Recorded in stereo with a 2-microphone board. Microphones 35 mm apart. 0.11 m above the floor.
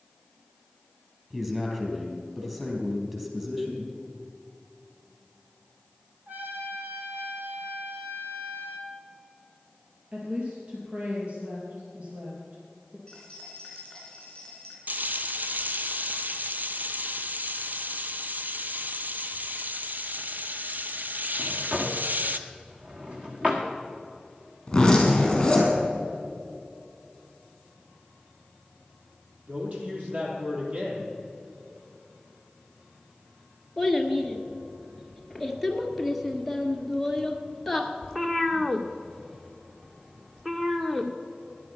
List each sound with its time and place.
1.3 s a man speaking: 10° right (ahead or behind), 3.5 m
6.3 s a trumpet: 70° right (ahead or behind), 2.5 m
10.1 s a woman speaking: 35° right (ahead or behind), 2.5 m
13.1 s keys jangling: 25° left (ahead or behind), 3.5 m
14.9 s frying: 60° right (ahead or behind), 0.7 m
21.4 s a drawer: 35° right (ahead or behind), 2 m
24.7 s a zipper: 20° left (ahead or behind), 3.5 m
29.5 s a woman speaking: 40° right (ahead or behind), 4 m
33.8 s a child speaking: centre (ahead or behind), 1.5 m
38.0 s a cat meowing: 10° right (ahead or behind), 1.2 m